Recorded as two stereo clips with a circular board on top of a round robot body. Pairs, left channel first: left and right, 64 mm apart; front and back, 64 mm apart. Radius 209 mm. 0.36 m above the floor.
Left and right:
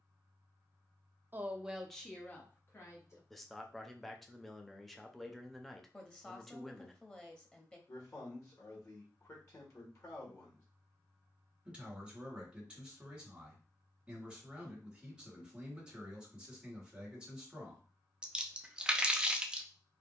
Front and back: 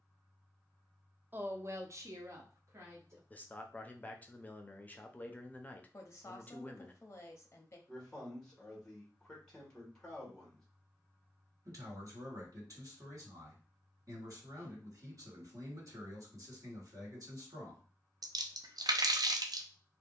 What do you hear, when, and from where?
1.3 s a woman speaking: 135° right, 0.9 m; by 3.2 s 135° left, 1.7 m
3.3 s a man speaking: 5° left, 0.8 m
5.9 s a woman speaking: 25° left, 1.0 m
7.9 s a man speaking: 75° left, 1.8 m
11.7 s a man speaking: 165° right, 2 m
18.2 s a splash: 165° right, 0.5 m